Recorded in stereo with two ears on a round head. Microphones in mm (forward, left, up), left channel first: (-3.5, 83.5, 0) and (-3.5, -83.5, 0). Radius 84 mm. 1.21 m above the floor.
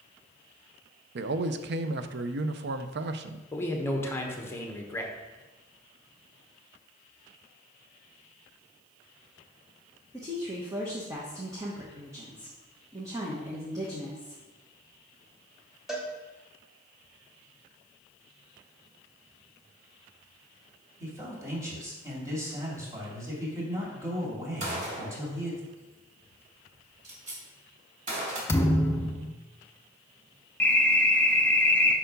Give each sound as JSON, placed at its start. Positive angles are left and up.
{"t": 1.1, "sound": "a man speaking", "side_deg": -60, "distance_m": 0.5}
{"t": 3.5, "sound": "a man speaking", "side_deg": 15, "distance_m": 1.1}
{"t": 10.1, "sound": "a woman speaking", "side_deg": -20, "distance_m": 1.1}
{"t": 15.9, "sound": "a cowbell", "side_deg": 0, "distance_m": 1.3}
{"t": 21.0, "sound": "a man speaking", "side_deg": -15, "distance_m": 2.5}
{"t": 24.6, "sound": "a gunshot", "side_deg": -40, "distance_m": 3.0}
{"t": 28.5, "sound": "a thud", "side_deg": 10, "distance_m": 0.5}
{"t": 30.6, "sound": "an alarm", "side_deg": 10, "distance_m": 0.7}